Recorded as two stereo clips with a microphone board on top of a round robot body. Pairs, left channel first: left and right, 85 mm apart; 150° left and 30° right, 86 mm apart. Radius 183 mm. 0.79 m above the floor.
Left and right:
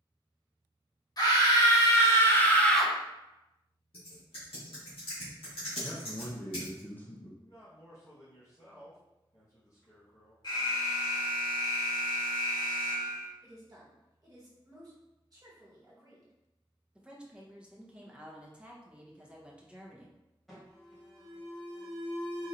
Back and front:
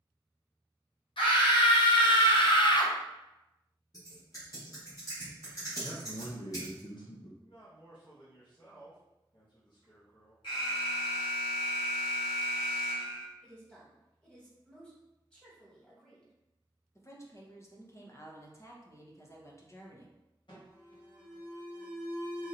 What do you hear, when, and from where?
1.2 s a scream: 135° left, 1.8 m; by 2.9 s straight behind, 0.9 m
3.9 s typing on a keyboard: 100° left, 0.6 m
5.8 s a man speaking: 155° left, 0.8 m
7.4 s a man speaking: 140° left, 1.4 m
10.4 s an alarm: 130° left, 1.9 m
13.4 s a woman speaking: 135° right, 1.9 m
16.9 s a woman speaking: 165° right, 1.2 m
20.5 s an alarm: 175° left, 1.9 m